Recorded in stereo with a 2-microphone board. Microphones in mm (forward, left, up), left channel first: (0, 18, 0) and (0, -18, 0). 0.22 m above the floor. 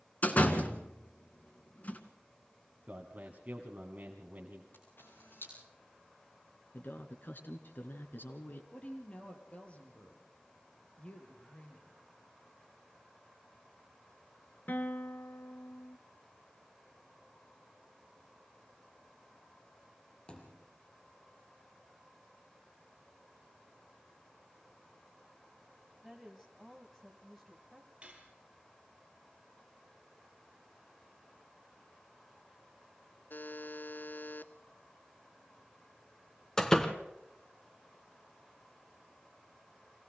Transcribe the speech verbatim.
God plants guilt among men when he... The dog, accustomed to the lap, is always... What do you know of Belzenberg? You, really? That is all except Mister Parker.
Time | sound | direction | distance
0.2 | a door slam | 45° left (ahead or behind) | 1.9 m
2.9 | a man speaking | 40° right (ahead or behind) | 1.6 m
4.7 | a camera shutter | 70° left (ahead or behind) | 5.5 m
6.7 | a man speaking | 60° left (ahead or behind) | 2.5 m
8.7 | a woman speaking | 30° left (ahead or behind) | 4 m
14.7 | a guitar | 55° left (ahead or behind) | 1.0 m
20.3 | a thud | 25° left (ahead or behind) | 3.5 m
26.0 | a woman speaking | 5° right (ahead or behind) | 1.1 m
28.0 | cutlery clinking | 25° right (ahead or behind) | 3 m
33.3 | a buzzer | 60° left (ahead or behind) | 0.7 m
36.6 | a door slam | 15° left (ahead or behind) | 1.4 m